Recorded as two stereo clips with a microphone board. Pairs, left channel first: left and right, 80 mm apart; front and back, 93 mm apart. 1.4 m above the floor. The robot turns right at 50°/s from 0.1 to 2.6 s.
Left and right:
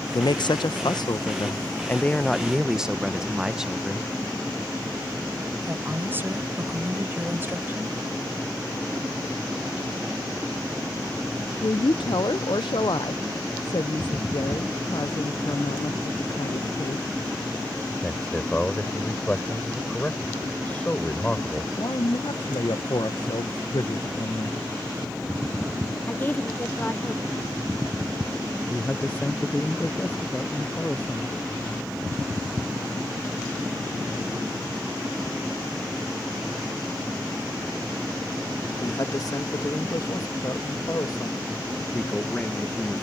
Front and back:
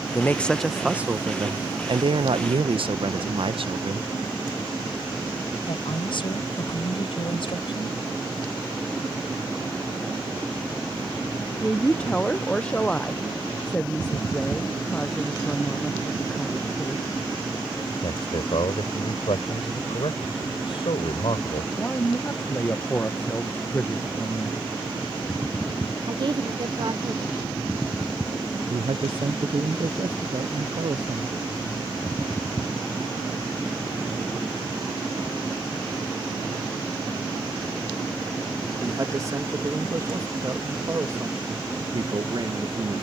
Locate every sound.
0.1 s a man speaking: 65° left; by 4.1 s 170° right
5.7 s a woman speaking: 25° right
11.6 s a woman speaking: 80° left
18.0 s a man speaking: 20° left
21.8 s a man speaking: 70° left
26.1 s a woman speaking: 150° left
28.7 s a man speaking: 160° left
38.8 s a man speaking: 130° left
41.9 s a man speaking: 155° left